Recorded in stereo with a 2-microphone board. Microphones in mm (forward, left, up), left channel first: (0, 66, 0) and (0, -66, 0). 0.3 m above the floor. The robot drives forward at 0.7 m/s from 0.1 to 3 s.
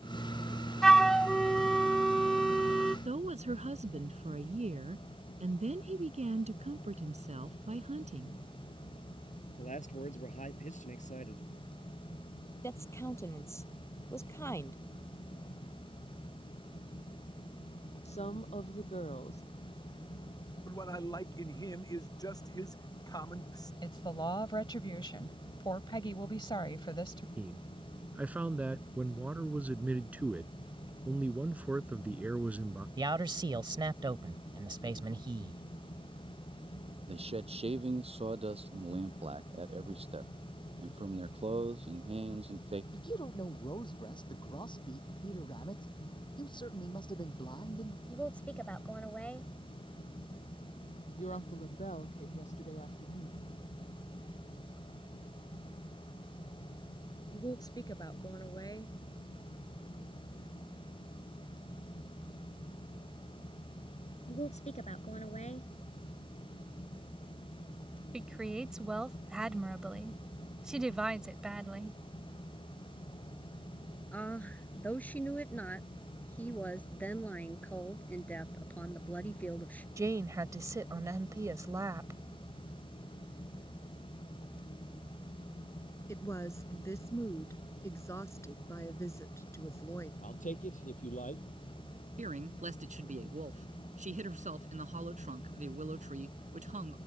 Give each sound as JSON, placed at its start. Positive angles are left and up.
{"t": 0.8, "sound": "a flute", "side_deg": 5}
{"t": 3.0, "sound": "a woman speaking", "side_deg": -60}
{"t": 9.6, "sound": "a man speaking", "side_deg": 70}
{"t": 12.6, "sound": "a woman speaking", "side_deg": 20}
{"t": 18.1, "sound": "a woman speaking", "side_deg": 55}
{"t": 20.7, "sound": "a man speaking", "side_deg": 30}
{"t": 23.8, "sound": "a woman speaking", "side_deg": 35}
{"t": 27.4, "sound": "a man speaking", "side_deg": -10}
{"t": 33.0, "sound": "a man speaking", "side_deg": -35}
{"t": 37.1, "sound": "a man speaking", "side_deg": -50}
{"t": 42.9, "sound": "a man speaking", "side_deg": 35}
{"t": 48.1, "sound": "a woman speaking", "side_deg": 10}
{"t": 51.2, "sound": "a woman speaking", "side_deg": 65}
{"t": 57.3, "sound": "a woman speaking", "side_deg": 30}
{"t": 64.3, "sound": "a woman speaking", "side_deg": 60}
{"t": 68.1, "sound": "a woman speaking", "side_deg": -5}
{"t": 74.1, "sound": "a woman speaking", "side_deg": 10}
{"t": 80.0, "sound": "a woman speaking", "side_deg": -25}
{"t": 86.1, "sound": "a woman speaking", "side_deg": 20}
{"t": 90.2, "sound": "a man speaking", "side_deg": 75}
{"t": 92.2, "sound": "a man speaking", "side_deg": -70}